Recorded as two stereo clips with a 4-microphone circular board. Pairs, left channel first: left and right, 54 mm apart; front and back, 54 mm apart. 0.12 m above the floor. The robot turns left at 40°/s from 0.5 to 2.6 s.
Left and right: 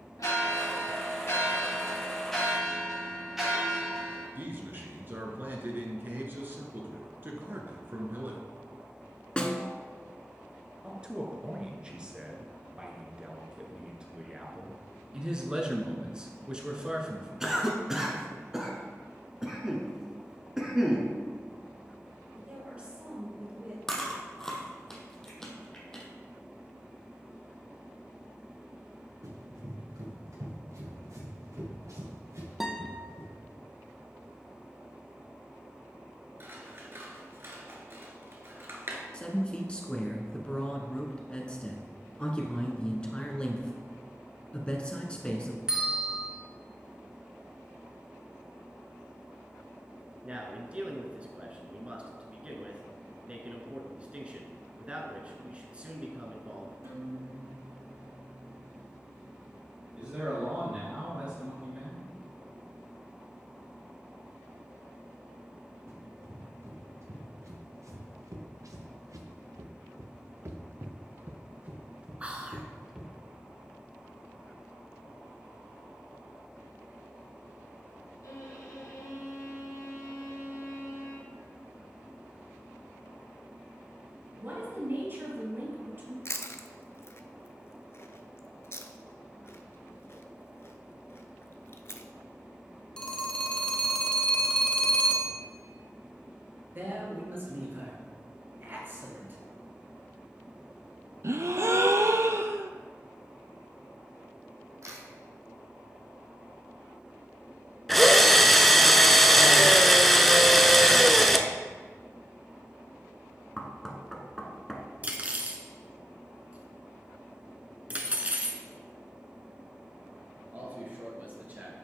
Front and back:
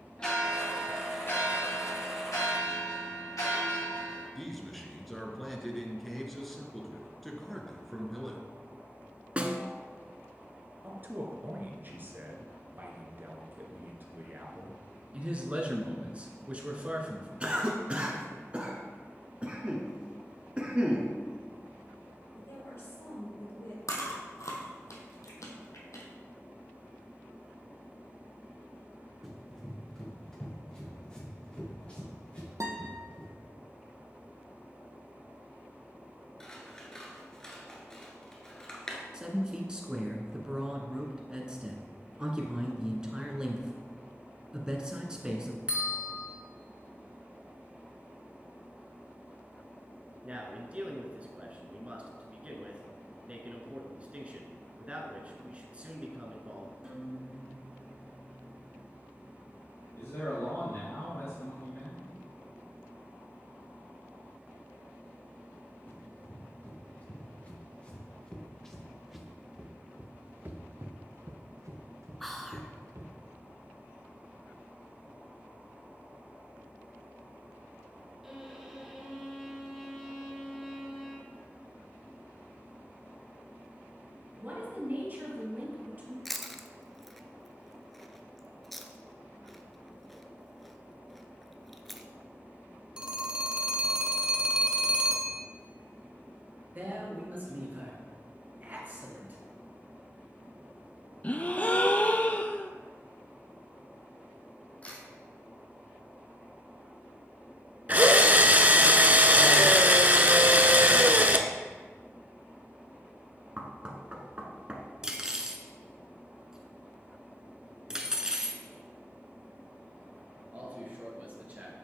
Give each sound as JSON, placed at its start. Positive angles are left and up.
{"t": 0.2, "sound": "a bell", "azimuth_deg": 75, "distance_m": 3.5}
{"t": 4.3, "sound": "a man speaking", "azimuth_deg": -85, "distance_m": 1.3}
{"t": 9.4, "sound": "a snare drum", "azimuth_deg": 140, "distance_m": 0.8}
{"t": 10.8, "sound": "a man speaking", "azimuth_deg": -155, "distance_m": 1.4}
{"t": 15.1, "sound": "a man speaking", "azimuth_deg": -150, "distance_m": 1.2}
{"t": 17.4, "sound": "a cough", "azimuth_deg": -160, "distance_m": 1.3}
{"t": 22.4, "sound": "a woman speaking", "azimuth_deg": -25, "distance_m": 3.0}
{"t": 23.9, "sound": "chewing", "azimuth_deg": 10, "distance_m": 1.6}
{"t": 29.2, "sound": "running footsteps", "azimuth_deg": -90, "distance_m": 3.0}
{"t": 32.6, "sound": "a guitar", "azimuth_deg": -175, "distance_m": 1.3}
{"t": 36.4, "sound": "scissors", "azimuth_deg": -75, "distance_m": 1.3}
{"t": 39.1, "sound": "a man speaking", "azimuth_deg": 130, "distance_m": 1.1}
{"t": 45.7, "sound": "a bell", "azimuth_deg": -150, "distance_m": 1.8}
{"t": 50.2, "sound": "a man speaking", "azimuth_deg": -140, "distance_m": 1.4}
{"t": 56.8, "sound": "a guitar", "azimuth_deg": -105, "distance_m": 4.0}
{"t": 60.0, "sound": "a man speaking", "azimuth_deg": -25, "distance_m": 3.5}
{"t": 65.9, "sound": "running footsteps", "azimuth_deg": -55, "distance_m": 2.5}
{"t": 72.2, "sound": "whispering", "azimuth_deg": -85, "distance_m": 1.1}
{"t": 78.2, "sound": "a violin", "azimuth_deg": 95, "distance_m": 1.5}
{"t": 84.4, "sound": "a woman speaking", "azimuth_deg": -130, "distance_m": 3.0}
{"t": 86.2, "sound": "chewing", "azimuth_deg": 90, "distance_m": 0.6}
{"t": 93.0, "sound": "a phone ringing", "azimuth_deg": 135, "distance_m": 0.9}
{"t": 96.8, "sound": "a man speaking", "azimuth_deg": -135, "distance_m": 2.5}
{"t": 101.2, "sound": "a gasp", "azimuth_deg": -60, "distance_m": 0.5}
{"t": 104.8, "sound": "a camera shutter", "azimuth_deg": -65, "distance_m": 1.6}
{"t": 107.9, "sound": "a drill", "azimuth_deg": 175, "distance_m": 0.5}
{"t": 113.6, "sound": "knocking", "azimuth_deg": 165, "distance_m": 1.0}
{"t": 115.0, "sound": "cutlery clinking", "azimuth_deg": -115, "distance_m": 0.9}
{"t": 120.5, "sound": "a man speaking", "azimuth_deg": -135, "distance_m": 2.0}